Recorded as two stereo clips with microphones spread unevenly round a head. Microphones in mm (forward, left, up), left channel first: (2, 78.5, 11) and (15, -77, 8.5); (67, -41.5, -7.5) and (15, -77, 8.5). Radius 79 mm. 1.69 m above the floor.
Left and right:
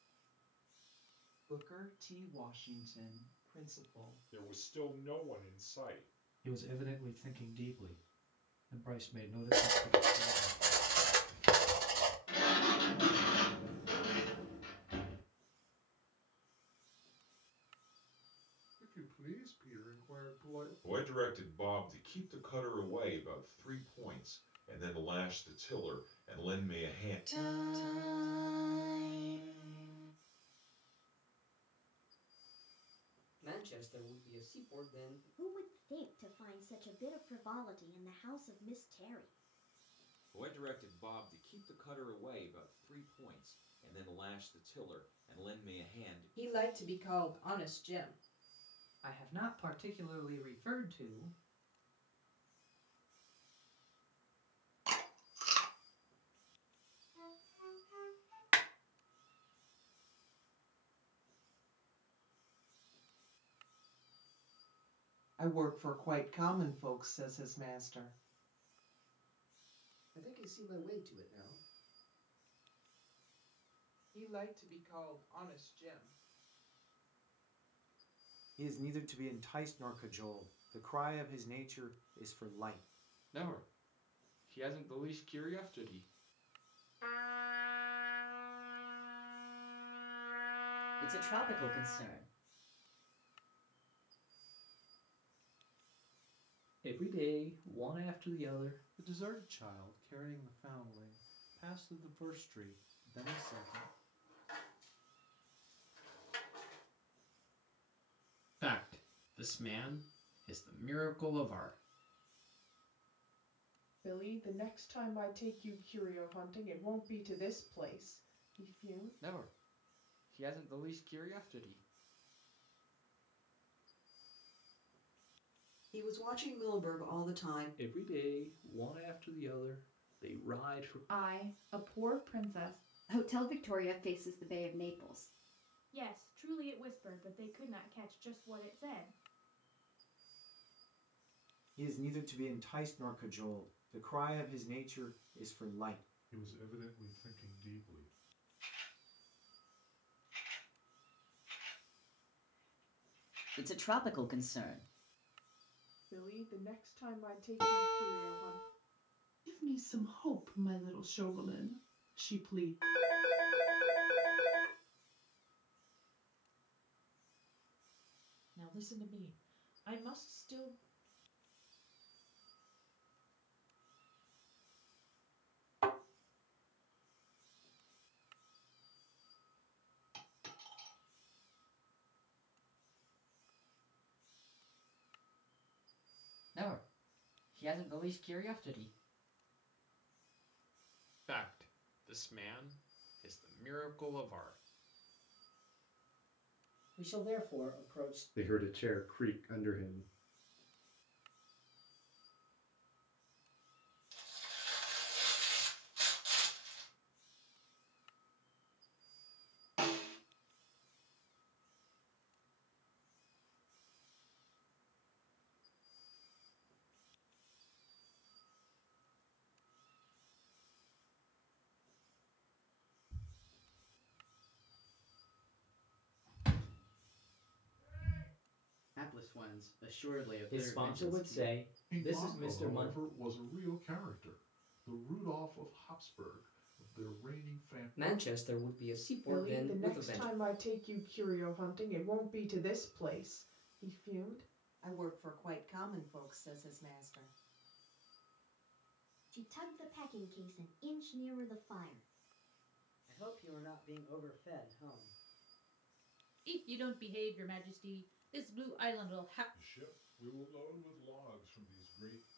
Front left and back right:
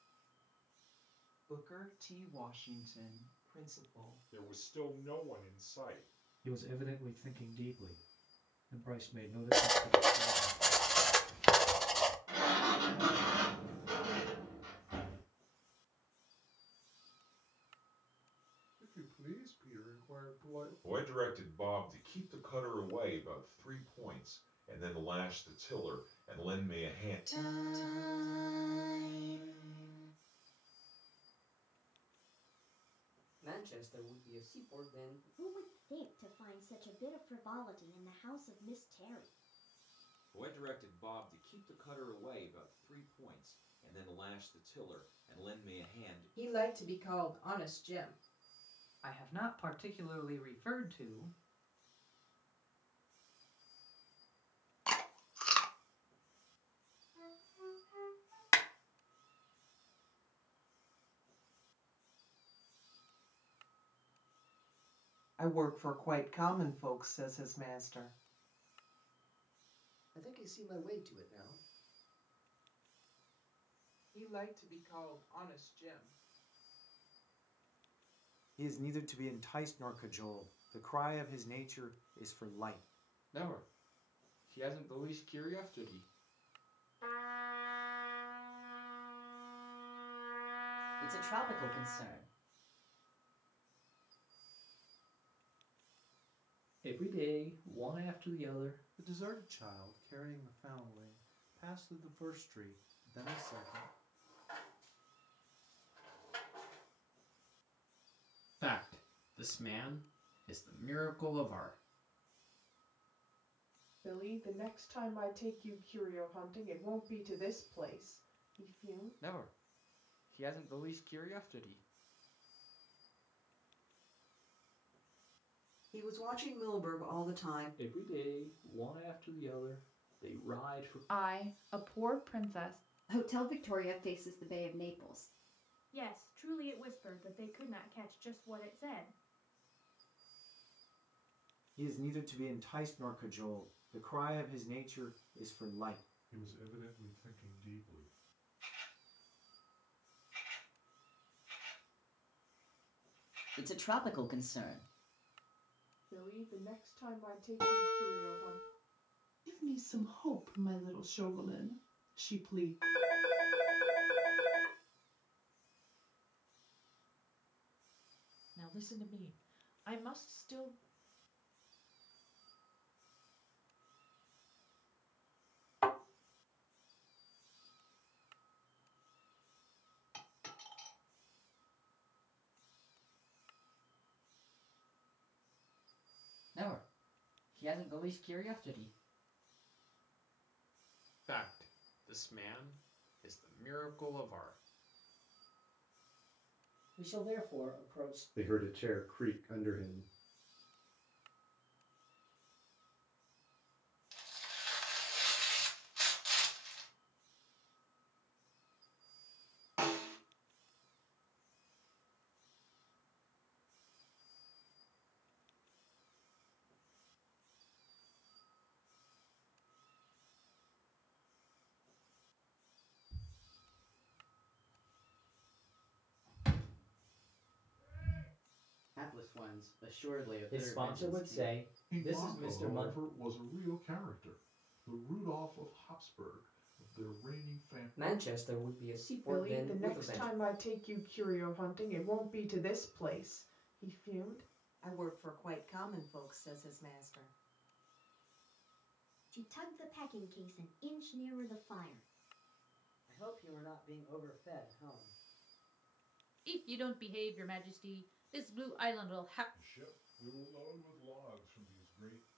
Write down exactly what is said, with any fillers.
Booker T. Washington, Principal. There was still no one in sight. He was evidently thinking deeply, and Bryce made no attempt to disturb him. If you please, Peter inquired politely. Well, I directed Bob to keep the cutter away about three points, and then lash the tiller and lend me a hand. Time. Manchester would be a seaport then. Who would think to find such a bit of frivolity in the house of Miss Terry? Well, I directed Bob to keep the cutter away about three points, and then lash the tiller and lend me a hand. He liked to be called Honest Jim. I have not particularly referred to... I work for quite common folks, says his master. I think I see my way to it now. He liked to be called Honest Jim. He is neither to be enticed nor cajoled. The cry of his nature is for light. Never. He hasn't the least curiosity. It's a tropical concern. Every day, one after the other. The deserted child, carrying the foundling, passed through the first street, then the second. Fact. This man is the miracle of art. Billy, the next time I take you curio hunting, it won't be to this place, he fumed. Never. He hasn't the least curiosity. He was watching Milburgh all the time. Every day, one after the other, they ride for... I, a poor princess. Hotel Victoria faces the Bay of Naples. Yes, truly it whispered, but they could not catch just what it said. He is neither to be enticed nor cajoled. The cry of his nature is for light. He was evidently thinking deeply. It's a tropical concern. Billy, the next time I take you curio hunt. Give me some hope, my little Chauvelin, she pleaded. Now listen to me. I must still... Never. He hasn't the least curiosity. Fact. This man is the miracle of art. We shall therefore approach... They heard a chair creak under him. Hapless ones, assuredly of his sponsor would say, this is Mister However, was a real character, the Rudolph of Habsburg, of their reigning family. Manchester would be a seaport then. The next time I take you curio hunting, it won't be to this place, he fumed. I work for quite common folks, says his master. She tugged the packing case an inch nearer the fire. I hope you are not being overfed at home. If you don't behave, Your Majesty, this blue island will have... The ship, we will load with logs from these great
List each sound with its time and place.
1.5 s a woman speaking: 30° right, 1.4 m; by 4.2 s 170° right, 1.7 m
4.3 s a man speaking: 45° left, 0.7 m
6.4 s a man speaking: 170° right, 1.9 m
9.5 s writing: 50° right, 0.5 m
12.3 s a sliding door: 155° left, 1.4 m
18.8 s a man speaking: 170° left, 1.5 m
20.8 s a man speaking: 155° left, 1.6 m
27.3 s singing: 10° left, 0.7 m
33.4 s a man speaking: 140° left, 1.7 m
35.4 s a woman speaking: 40° left, 0.5 m
40.3 s a man speaking: 30° left, 0.6 m
46.4 s a woman speaking: 45° left, 1.0 m
49.0 s a man speaking: 35° right, 1.2 m
54.9 s chewing: 50° right, 0.6 m
57.1 s a flute: 170° right, 2 m
58.5 s a clap: 5° right, 0.7 m
65.4 s a woman speaking: 25° right, 1.1 m
70.2 s a man speaking: 60° right, 1.1 m
74.1 s a woman speaking: straight ahead, 1.4 m
78.6 s a man speaking: 10° right, 0.5 m
83.3 s a man speaking: 10° left, 0.9 m
87.0 s a trumpet: 60° left, 0.7 m
91.0 s a man speaking: 145° left, 1.6 m
96.8 s a man speaking: 155° right, 0.7 m
99.0 s a man speaking: 145° right, 0.7 m
103.2 s a rattle: 115° left, 1.0 m
108.6 s a man speaking: 10° left, 1.7 m
114.0 s a woman speaking: 150° left, 1.7 m
119.2 s a man speaking: 15° right, 0.5 m
125.9 s a woman speaking: 155° left, 1.4 m
127.8 s a man speaking: 60° left, 0.5 m
131.1 s a woman speaking: 50° right, 0.7 m
133.1 s a woman speaking: 20° left, 0.6 m
135.9 s a woman speaking: 20° right, 0.9 m
141.8 s a man speaking: 150° right, 1.4 m
146.3 s a man speaking: straight behind, 1.6 m
148.6 s a camera shutter: 145° left, 1.9 m
153.6 s a man speaking: 30° left, 0.6 m
156.1 s a woman speaking: 45° left, 0.5 m
157.6 s a guitar: 170° right, 2 m
159.5 s a woman speaking: 150° right, 1.3 m
162.8 s a phone ringing: 30° left, 1.1 m
168.6 s a woman speaking: 45° right, 0.8 m
175.8 s a thud: 45° right, 1.9 m
180.1 s a dropped coin: 35° right, 1.9 m
186.6 s a man speaking: 170° right, 1.9 m
191.3 s a man speaking: 5° left, 0.7 m
197.0 s a man speaking: 175° right, 1.2 m
198.4 s a man speaking: 125° left, 0.5 m
204.1 s tearing paper: 65° right, 1.0 m
209.8 s a snare drum: 130° right, 0.8 m
223.1 s a thud: 160° right, 1.6 m
229.0 s a man speaking: 125° left, 0.7 m
230.5 s a man speaking: 150° left, 0.7 m
231.9 s a man speaking: 170° left, 1.8 m
238.0 s a man speaking: 140° left, 0.9 m
239.3 s a woman speaking: 25° right, 1.5 m
244.8 s a woman speaking: 20° right, 1.2 m
249.3 s a woman speaking: 10° right, 1.0 m
253.1 s a man speaking: 70° left, 0.8 m
256.5 s a woman speaking: 95° right, 0.6 m
259.5 s a man speaking: 150° left, 1.6 m